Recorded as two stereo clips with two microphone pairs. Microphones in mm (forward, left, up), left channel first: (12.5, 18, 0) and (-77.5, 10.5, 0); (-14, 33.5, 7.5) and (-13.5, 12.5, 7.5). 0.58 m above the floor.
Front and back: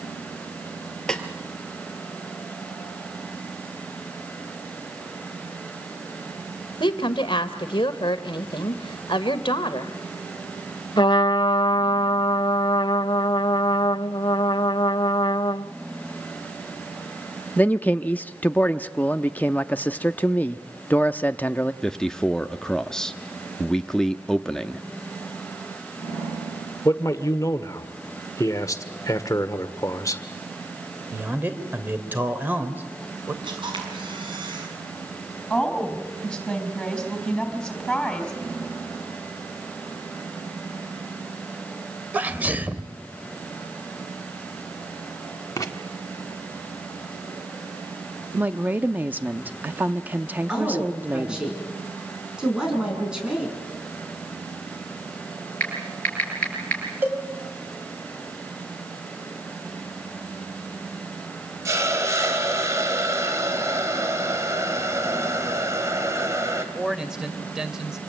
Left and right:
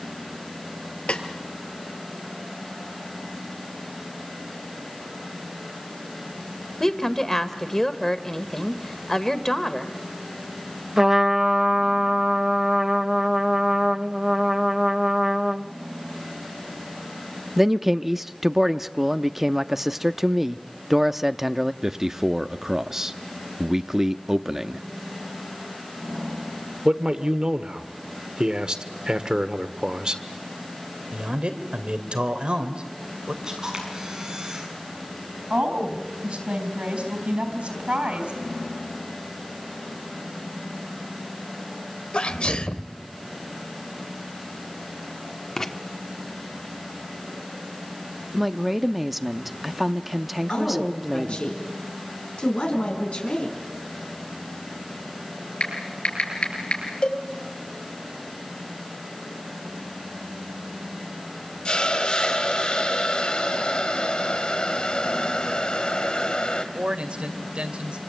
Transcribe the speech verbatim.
We've come to ask if you have heard anything of your daughter. Then you came east to boarding school and became like a sister to me, Dora said tenderly. fifty-four across. Weekly opening. What might you know now? He asked after another pause. Beyond it, amid tall elms. What? Oh, exclaimed Grace, looking up in surprise. To my great amazement, I found the cantankerous oh, old lady. She. To what am I betrayed? For an instant, Denton's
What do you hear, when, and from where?
1.1 s a snare drum: 90° left, 2.5 m
6.8 s a woman speaking: 25° left, 1.8 m
11.0 s a trumpet: 15° right, 0.5 m
17.6 s a man speaking: 25° right, 0.6 m
21.8 s a man speaking: 70° right, 0.7 m
26.9 s a man speaking: 45° right, 1.4 m
31.1 s a man speaking: 110° right, 3 m
33.4 s a camera shutter: 145° right, 6.5 m
35.5 s a woman speaking: 80° right, 4.5 m
42.1 s a sneeze: 115° left, 2.0 m
45.6 s writing: 40° left, 1.4 m
48.3 s a woman speaking: 165° right, 0.8 m
50.5 s a woman speaking: 105° left, 5 m
55.6 s typing on a keyboard: 80° left, 7 m
57.0 s a cowbell: 120° left, 4 m
61.6 s a hiss: 130° left, 2.5 m
66.8 s a man speaking: 95° right, 2 m